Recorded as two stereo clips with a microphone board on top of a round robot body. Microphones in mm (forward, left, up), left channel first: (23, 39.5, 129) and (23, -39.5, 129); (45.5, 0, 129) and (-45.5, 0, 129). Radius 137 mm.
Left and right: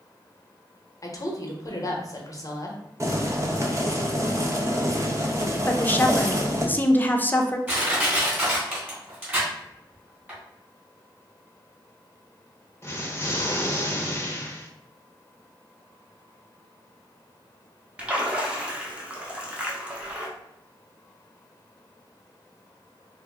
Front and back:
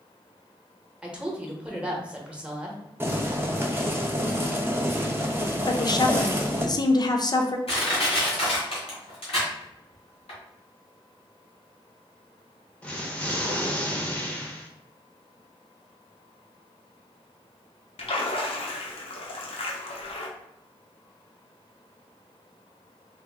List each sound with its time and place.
1.0 s a woman speaking: 105° left, 1.0 m
3.0 s boiling: 125° right, 0.9 m
5.7 s a woman speaking: 25° left, 0.6 m
7.7 s crushing: 20° right, 1.9 m
12.8 s an explosion: 65° left, 0.9 m
18.0 s a splash: 15° right, 0.6 m